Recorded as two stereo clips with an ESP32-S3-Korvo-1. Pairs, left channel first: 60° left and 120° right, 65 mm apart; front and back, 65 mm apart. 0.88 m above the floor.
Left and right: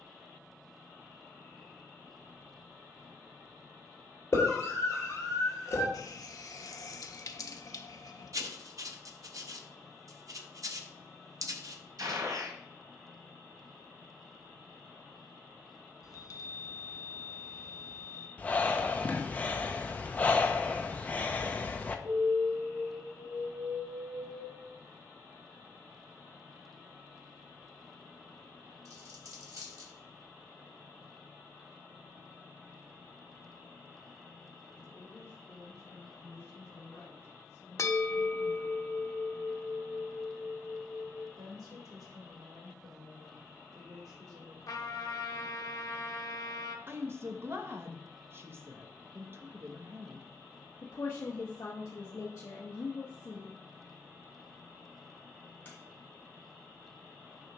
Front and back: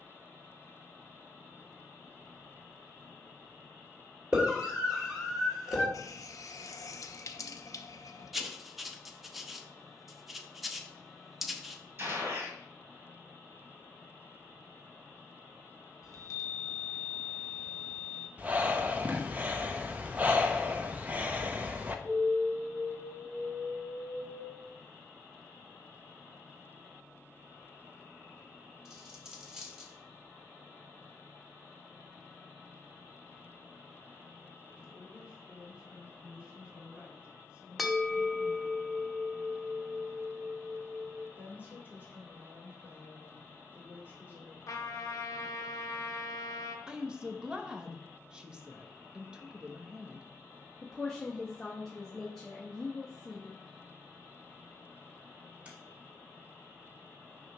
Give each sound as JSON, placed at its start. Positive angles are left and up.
{"t": 4.3, "sound": "a scream", "azimuth_deg": 115, "distance_m": 3.5}
{"t": 5.9, "sound": "a running tap", "azimuth_deg": 35, "distance_m": 0.6}
{"t": 8.3, "sound": "writing", "azimuth_deg": -90, "distance_m": 0.7}
{"t": 12.0, "sound": "a gunshot", "azimuth_deg": -130, "distance_m": 1.6}
{"t": 16.0, "sound": "a chime", "azimuth_deg": 40, "distance_m": 1.2}
{"t": 18.4, "sound": "breathing", "azimuth_deg": 125, "distance_m": 0.6}
{"t": 22.1, "sound": "an alarm", "azimuth_deg": -75, "distance_m": 2.0}
{"t": 28.9, "sound": "a dropped coin", "azimuth_deg": -95, "distance_m": 1.7}
{"t": 34.8, "sound": "a woman speaking", "azimuth_deg": 110, "distance_m": 3.5}
{"t": 37.8, "sound": "a bell", "azimuth_deg": 90, "distance_m": 0.7}
{"t": 41.4, "sound": "a woman speaking", "azimuth_deg": -115, "distance_m": 2.5}
{"t": 44.7, "sound": "a trumpet", "azimuth_deg": 35, "distance_m": 0.8}
{"t": 46.9, "sound": "a woman speaking", "azimuth_deg": -110, "distance_m": 0.8}
{"t": 50.8, "sound": "a woman speaking", "azimuth_deg": 85, "distance_m": 0.9}
{"t": 55.6, "sound": "a sliding door", "azimuth_deg": 115, "distance_m": 1.9}